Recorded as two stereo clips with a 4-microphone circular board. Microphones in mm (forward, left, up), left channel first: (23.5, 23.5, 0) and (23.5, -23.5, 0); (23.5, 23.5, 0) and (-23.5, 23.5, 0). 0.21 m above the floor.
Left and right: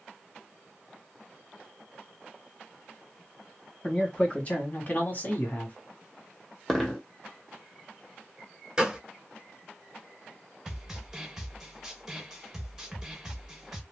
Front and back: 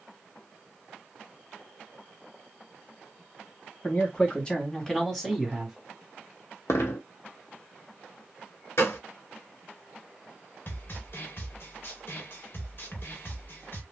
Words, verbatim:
From your quick return, I can almost say you have.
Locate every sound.
3.8 s a man speaking: 35° left, 1.6 m; by 5.8 s 95° left, 1.9 m
6.7 s a dropped coin: 10° left, 0.9 m
8.8 s a gunshot: 15° right, 1.8 m
10.7 s a snare drum: 10° right, 1.1 m